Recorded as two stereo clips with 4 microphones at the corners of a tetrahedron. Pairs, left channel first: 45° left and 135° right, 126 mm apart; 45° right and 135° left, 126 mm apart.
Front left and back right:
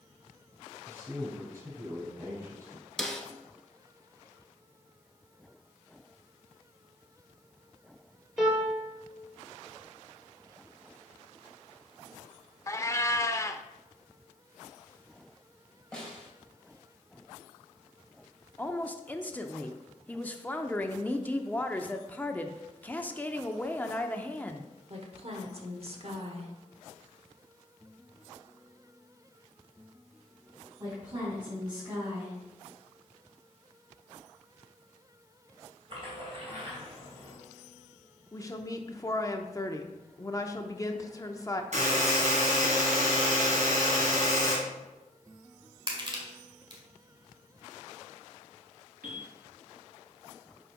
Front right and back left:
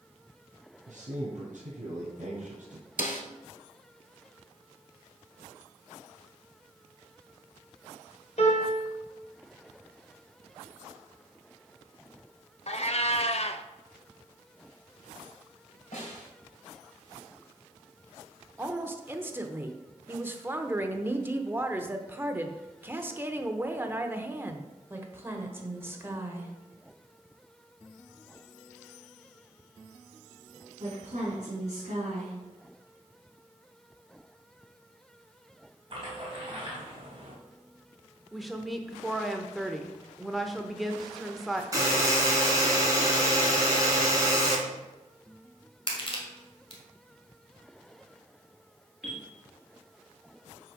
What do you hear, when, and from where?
0.9 s a man speaking: 150° left, 4 m
3.0 s a snare drum: 45° right, 1.1 m
8.4 s a piano: 50° right, 2 m
12.7 s a cat meowing: 20° right, 0.5 m
15.9 s a snare drum: 40° right, 3 m
18.6 s a woman speaking: 100° left, 0.7 m
24.9 s a woman speaking: 155° right, 1.5 m
30.8 s a woman speaking: 170° left, 3.5 m
35.9 s a splash: straight behind, 3 m
38.3 s a woman speaking: 45° left, 0.8 m
41.7 s a buzzer: 160° right, 3.5 m
45.9 s crushing: 85° right, 1.8 m
49.0 s a bell: 135° right, 3.5 m